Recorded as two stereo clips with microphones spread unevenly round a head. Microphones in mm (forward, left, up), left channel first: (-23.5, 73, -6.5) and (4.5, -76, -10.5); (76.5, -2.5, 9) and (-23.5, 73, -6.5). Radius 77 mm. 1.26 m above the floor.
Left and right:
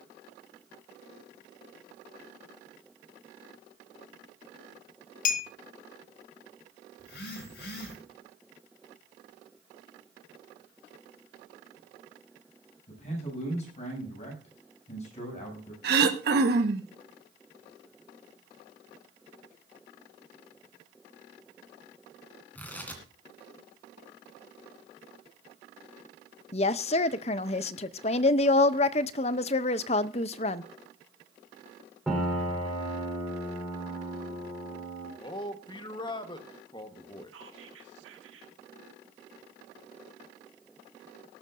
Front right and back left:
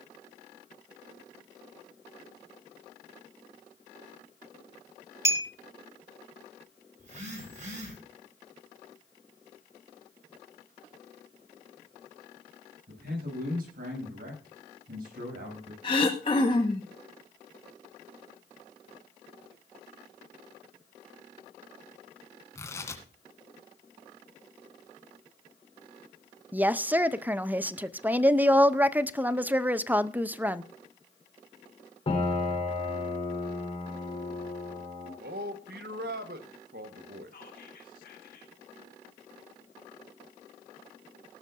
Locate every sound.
5.2 s a clink: 70° left, 1.0 m
7.0 s a phone buzzing: 120° left, 8.5 m
12.9 s a man speaking: 145° left, 7.5 m
15.8 s throat clearing: 100° right, 1.3 m
22.6 s tearing paper: 25° left, 2 m
26.5 s a woman speaking: 85° left, 0.6 m
32.1 s a piano: 5° left, 4 m
35.2 s a man speaking: 160° left, 1.3 m
37.3 s whispering: 80° right, 2.5 m